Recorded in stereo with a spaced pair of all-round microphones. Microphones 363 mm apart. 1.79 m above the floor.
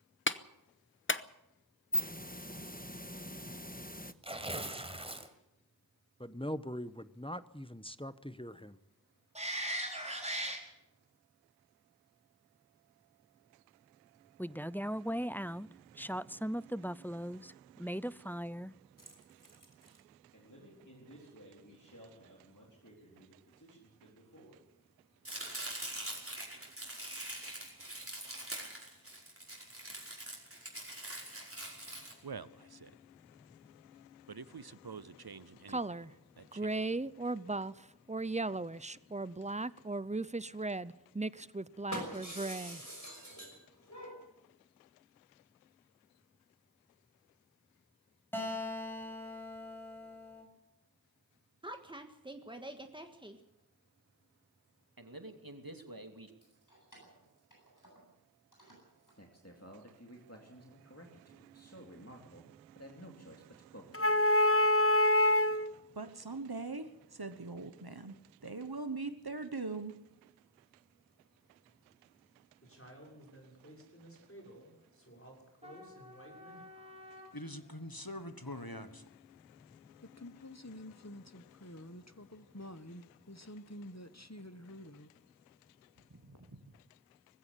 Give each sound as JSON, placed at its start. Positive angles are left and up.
{"t": 0.3, "sound": "a clap", "side_deg": 35, "distance_m": 0.8}
{"t": 1.9, "sound": "a hiss", "side_deg": 25, "distance_m": 1.0}
{"t": 4.2, "sound": "tearing paper", "side_deg": -15, "distance_m": 2.0}
{"t": 6.2, "sound": "a man speaking", "side_deg": 15, "distance_m": 0.8}
{"t": 9.3, "sound": "a shout", "side_deg": -20, "distance_m": 4.5}
{"t": 14.4, "sound": "a woman speaking", "side_deg": 5, "distance_m": 0.5}
{"t": 19.0, "sound": "keys jangling", "side_deg": 60, "distance_m": 3.5}
{"t": 20.3, "sound": "a man speaking", "side_deg": 55, "distance_m": 4.5}
{"t": 25.2, "sound": "chopping", "side_deg": -35, "distance_m": 5.0}
{"t": 32.2, "sound": "a man speaking", "side_deg": -80, "distance_m": 0.7}
{"t": 35.7, "sound": "a woman speaking", "side_deg": -20, "distance_m": 0.6}
{"t": 41.9, "sound": "breaking glass", "side_deg": 50, "distance_m": 6.0}
{"t": 48.3, "sound": "a guitar", "side_deg": 5, "distance_m": 5.5}
{"t": 51.6, "sound": "a woman speaking", "side_deg": -15, "distance_m": 1.5}
{"t": 55.0, "sound": "a man speaking", "side_deg": -70, "distance_m": 2.5}
{"t": 56.4, "sound": "keys jangling", "side_deg": 60, "distance_m": 8.5}
{"t": 59.2, "sound": "a man speaking", "side_deg": 40, "distance_m": 2.5}
{"t": 63.9, "sound": "a flute", "side_deg": 40, "distance_m": 0.7}
{"t": 66.0, "sound": "a woman speaking", "side_deg": -85, "distance_m": 1.3}
{"t": 72.6, "sound": "a man speaking", "side_deg": 35, "distance_m": 7.0}
{"t": 75.6, "sound": "a trumpet", "side_deg": -15, "distance_m": 8.0}
{"t": 77.3, "sound": "a man speaking", "side_deg": 70, "distance_m": 1.7}
{"t": 80.0, "sound": "a woman speaking", "side_deg": 45, "distance_m": 1.0}
{"t": 86.0, "sound": "footsteps", "side_deg": -50, "distance_m": 3.0}